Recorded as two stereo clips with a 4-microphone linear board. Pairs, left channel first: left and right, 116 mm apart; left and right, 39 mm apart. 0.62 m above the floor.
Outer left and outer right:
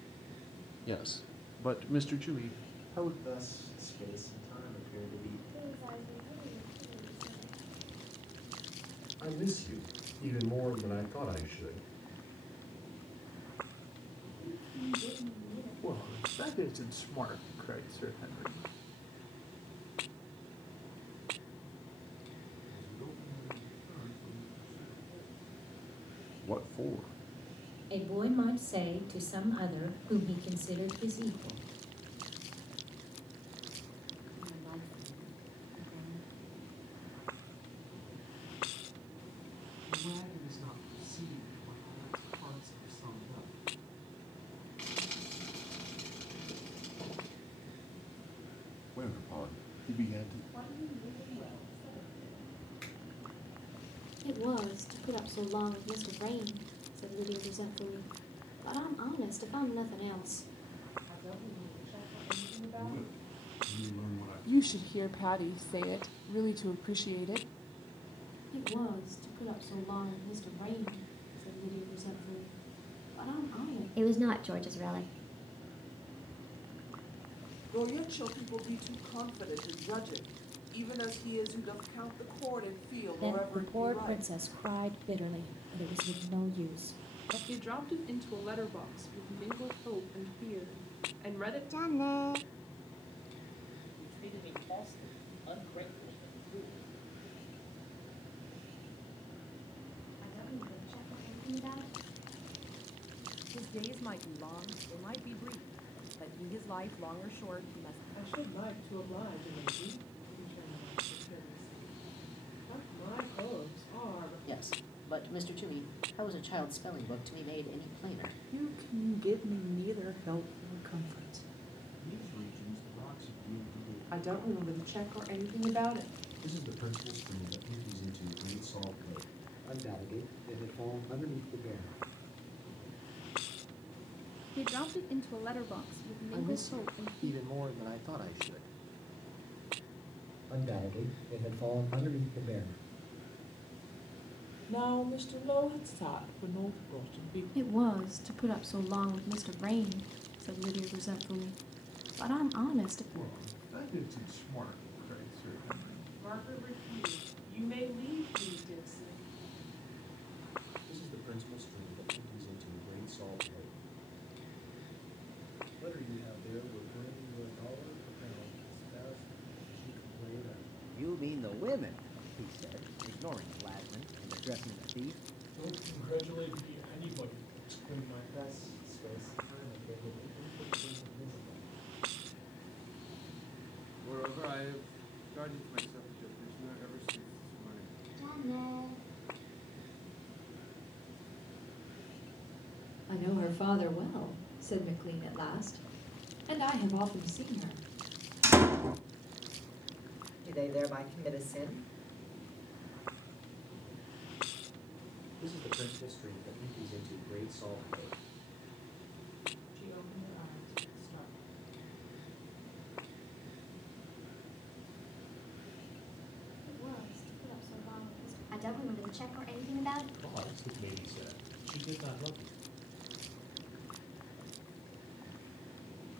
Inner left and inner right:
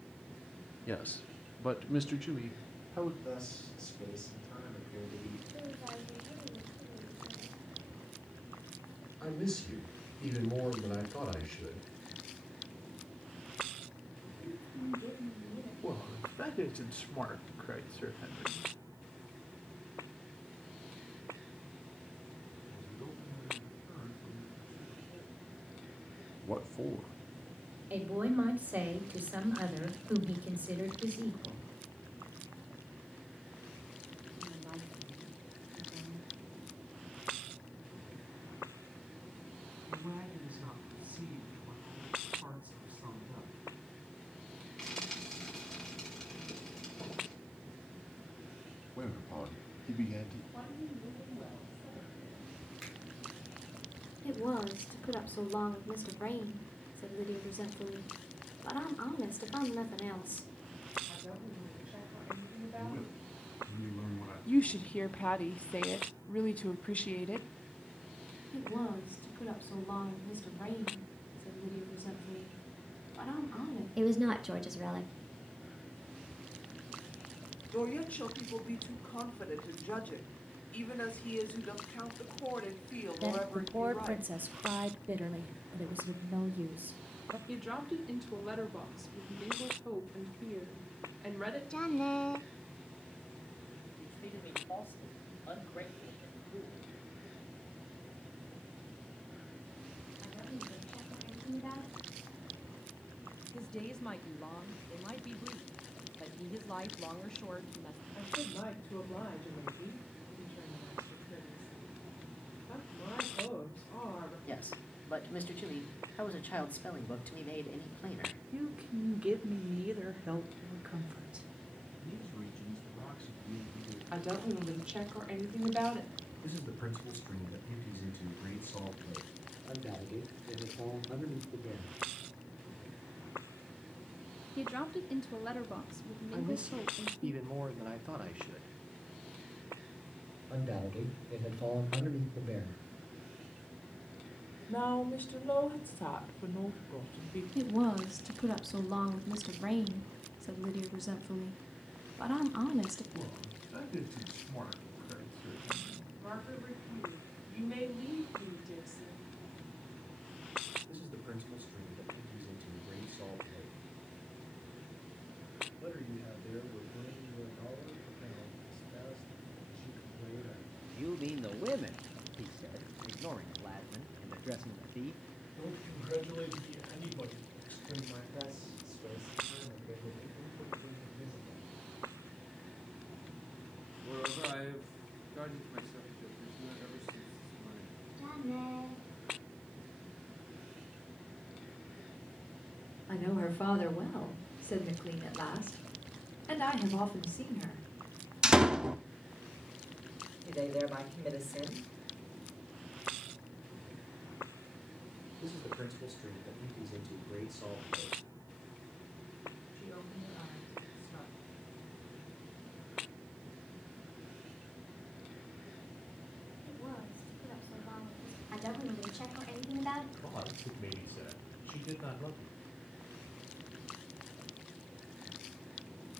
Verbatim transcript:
Yes, but Mister Chewy, how would thus space and time appear to be? I miss you, even more than I thought I should. Well, that isn't smart, cried Sir Henry. What for? A boy might say to some other whom he considered his equal. Whereupon he began to... It was to put up so long with Mister Vrain, said Lydia resentfully. But I'm honest, if I'm nothing else. You should hear Patty say it, really to appreciate it. It was to put up so long with Mister Vrain, said Lydia resentfully. But I'm honest. It was not George's relic. Nor yet shall people be too confident to judge it, even as he is who doth count the cord and field wherever the poor princess cried bitterly, but it was of no use. He dropped it into a letterbox with mingled hope and fear, and read it. Janet. He treated me falsely, ungrateful, and cruel. I don't even check anything about it. His days might be long, they might be brief, but be his life long or short, he must. I should like to oblige in a deep. My hopes are... Yes, but Mister Chewy, how is a child's spelling book to be made any plainer? You can give me neither help nor comfort. In these regions, the rocks have been... I don't even live to check or anything about it. This is the principal stream that empties into the Great Salt Lake. Undoubtedly, it has fallen underneath the dam. He dropped it into a letterbox with mingled hope and even more than I thought I should. Undoubtedly, it had fallen underneath the bear. Now, Mister Lowe had sought for no broken. It was to put up so long with Mister Vrain, said Lydia resentfully. But I'm honest. Well, that is too smart, cried Sir Henry. Margaret refused. You may leave me, Dixon. This is the principal stream that empties into the Great Salt Lake. What letter you have there will bring you a dollar per pound as fast as you can play it out. You mean the women, he said, ignoring Gladman and addressing the thief. Don't congratulate me, anybody, exclaimed my best space time and they will be completely invisible. Moreover, I have guarded myself with your prisoner ever since this morning. Mama. I know her father well, said McLean at last, and I have often seen her. Do they thereby commit a sin? This is the principal street that empties into Great Salt Lake. She opened her eyes and stopped. It was. Put up so long. I don't remember to check or anything about it. God, his lady said. She did not love you.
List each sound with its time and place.
0.9 s a man speaking: 55° left (ahead or behind), 0.9 m; by 3.1 s 30° right (ahead or behind), 1.3 m
3.2 s a man speaking: 20° left (ahead or behind), 8.5 m
5.5 s a woman speaking: 50° right (ahead or behind), 3 m
9.2 s a man speaking: 20° left (ahead or behind), 4 m
14.4 s a woman speaking: 65° left (ahead or behind), 3.5 m
15.8 s a man speaking: 35° left (ahead or behind), 1.6 m
22.7 s a man speaking: 45° left (ahead or behind), 6 m
26.4 s a man speaking: 10° left (ahead or behind), 0.8 m
27.9 s a woman speaking: 50° right (ahead or behind), 2.5 m
34.4 s a woman speaking: 45° right (ahead or behind), 2.5 m
39.9 s a man speaking: 40° right (ahead or behind), 5.5 m
44.8 s frying: 15° left (ahead or behind), 7.5 m
49.0 s a man speaking: 25° left (ahead or behind), 1.3 m
50.5 s a woman speaking: 15° left (ahead or behind), 3 m
52.8 s a finger snap: 5° left (ahead or behind), 4 m
54.2 s a woman speaking: 60° left (ahead or behind), 1.8 m
61.1 s a woman speaking: 30° right (ahead or behind), 2.5 m
62.8 s a man speaking: 60° left (ahead or behind), 5.5 m
64.5 s a woman speaking: 35° left (ahead or behind), 0.7 m
68.5 s a woman speaking: 65° left (ahead or behind), 4 m
74.0 s a woman speaking: 10° right (ahead or behind), 1.1 m
77.7 s a woman speaking: 40° left (ahead or behind), 1.9 m
83.2 s a woman speaking: 55° right (ahead or behind), 1.0 m
87.5 s a woman speaking: centre (ahead or behind), 1.6 m
91.7 s a woman speaking: 20° left (ahead or behind), 0.6 m
94.0 s a man speaking: 75° left (ahead or behind), 3 m
100.2 s a woman speaking: 20° left (ahead or behind), 5 m
103.5 s a woman speaking: 20° left (ahead or behind), 0.9 m
108.2 s a woman speaking: 60° left (ahead or behind), 1.8 m
114.5 s a man speaking: 45° left (ahead or behind), 1.5 m
118.5 s a woman speaking: 35° right (ahead or behind), 1.5 m
122.0 s a man speaking: 25° left (ahead or behind), 6.5 m
124.1 s a woman speaking: 25° right (ahead or behind), 2.5 m
126.4 s a man speaking: 70° left (ahead or behind), 4.5 m
129.7 s a man speaking: 15° left (ahead or behind), 2.5 m
134.6 s a woman speaking: 15° left (ahead or behind), 0.8 m
136.3 s a man speaking: 35° right (ahead or behind), 1.0 m
140.5 s a man speaking: 25° right (ahead or behind), 2.5 m
144.7 s a woman speaking: 55° left (ahead or behind), 1.7 m
147.6 s a woman speaking: 5° right (ahead or behind), 1.2 m
153.1 s a man speaking: 30° left (ahead or behind), 7 m
156.2 s a woman speaking: 5° right (ahead or behind), 6 m
160.9 s a man speaking: 50° right (ahead or behind), 2.5 m
165.8 s a man speaking: 20° left (ahead or behind), 3.5 m
170.9 s a man speaking: 25° right (ahead or behind), 0.6 m
175.6 s a man speaking: 45° left (ahead or behind), 6 m
178.3 s a man speaking: 20° right (ahead or behind), 2 m
184.0 s a man speaking: 15° right (ahead or behind), 1.3 m
188.2 s a woman speaking: 35° right (ahead or behind), 5 m
193.1 s a woman speaking: 60° left (ahead or behind), 1.7 m
198.4 s a door slam: 20° right (ahead or behind), 0.6 m
200.4 s a man speaking: centre (ahead or behind), 2.5 m
205.4 s a man speaking: 5° right (ahead or behind), 3 m
209.8 s a woman speaking: 80° left, 6.5 m
216.6 s a woman speaking: 55° left (ahead or behind), 3.5 m
218.5 s a woman speaking: 5° right (ahead or behind), 5 m
220.2 s a man speaking: 65° left (ahead or behind), 3 m